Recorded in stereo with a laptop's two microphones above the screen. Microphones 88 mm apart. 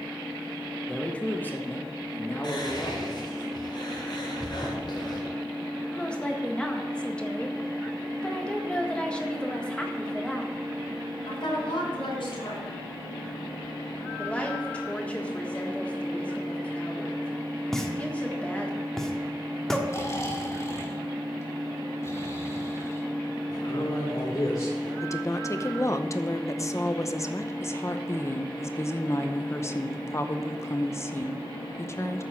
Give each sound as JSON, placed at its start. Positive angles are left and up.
{"t": 0.9, "sound": "a man speaking", "side_deg": 10, "distance_m": 1.0}
{"t": 2.4, "sound": "whispering", "side_deg": 60, "distance_m": 4.5}
{"t": 5.9, "sound": "a woman speaking", "side_deg": 10, "distance_m": 1.7}
{"t": 11.3, "sound": "a woman speaking", "side_deg": 75, "distance_m": 5.0}
{"t": 14.2, "sound": "a woman speaking", "side_deg": 15, "distance_m": 1.5}
{"t": 17.7, "sound": "a pop", "side_deg": 5, "distance_m": 1.4}
{"t": 19.9, "sound": "snoring", "side_deg": 35, "distance_m": 2.0}
{"t": 23.5, "sound": "a man speaking", "side_deg": 55, "distance_m": 2.5}
{"t": 25.0, "sound": "a woman speaking", "side_deg": 35, "distance_m": 0.7}
{"t": 27.6, "sound": "a woman speaking", "side_deg": 30, "distance_m": 0.6}